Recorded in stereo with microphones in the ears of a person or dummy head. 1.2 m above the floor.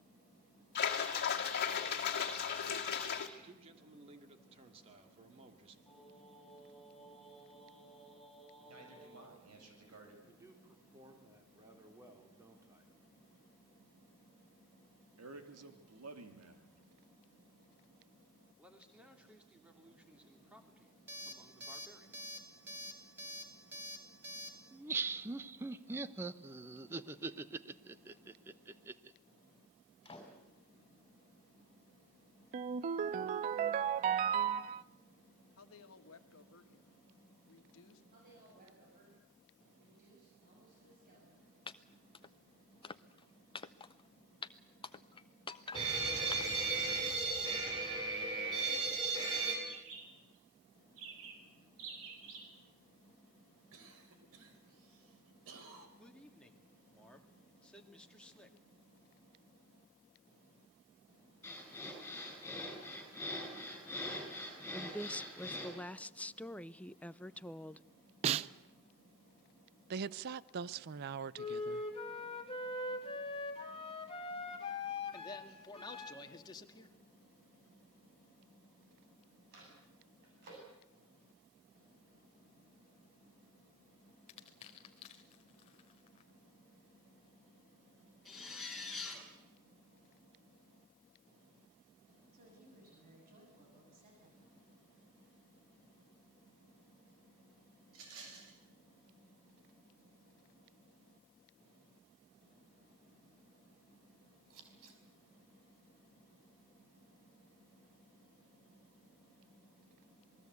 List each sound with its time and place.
0.8 s a splash: 50° left (ahead or behind), 2 m
3.4 s a man speaking: 35° right (ahead or behind), 3 m
5.9 s singing: centre (ahead or behind), 8 m
8.7 s a man speaking: 85° right, 8 m
10.2 s a man speaking: 15° right (ahead or behind), 4 m
15.2 s a man speaking: 80° right, 3 m
18.6 s a man speaking: 5° right (ahead or behind), 3 m
21.1 s an alarm clock: 15° right (ahead or behind), 3 m
24.7 s laughter: 15° right (ahead or behind), 1.0 m
30.1 s a door slam: 25° left (ahead or behind), 4.5 m
32.5 s a ringtone: 35° right (ahead or behind), 0.6 m
35.6 s a woman speaking: 75° left (ahead or behind), 1.7 m
38.1 s a woman speaking: 50° right (ahead or behind), 7.5 m
41.7 s chopping: 25° left (ahead or behind), 0.7 m
45.8 s a fire alarm: 30° right (ahead or behind), 7 m
49.7 s a bird: 80° right, 5.5 m
53.7 s a cough: 80° right, 5 m
56.0 s a man speaking: centre (ahead or behind), 2.5 m
61.4 s breathing: 10° left (ahead or behind), 10 m
64.7 s a woman speaking: 10° left (ahead or behind), 0.6 m
68.2 s a snare drum: 35° right (ahead or behind), 0.7 m
69.9 s a woman speaking: 55° right (ahead or behind), 0.8 m
71.4 s a flute: 30° left (ahead or behind), 2 m
75.1 s a man speaking: 20° left (ahead or behind), 2.0 m
79.5 s a microwave: 50° right (ahead or behind), 9.5 m
84.3 s crushing: 25° left (ahead or behind), 1.0 m
88.2 s a zipper: 5° right (ahead or behind), 5.5 m
92.3 s a woman speaking: 45° right (ahead or behind), 7.5 m
97.9 s a rattle: 75° right (ahead or behind), 7.5 m
104.5 s scissors: 75° right (ahead or behind), 4.5 m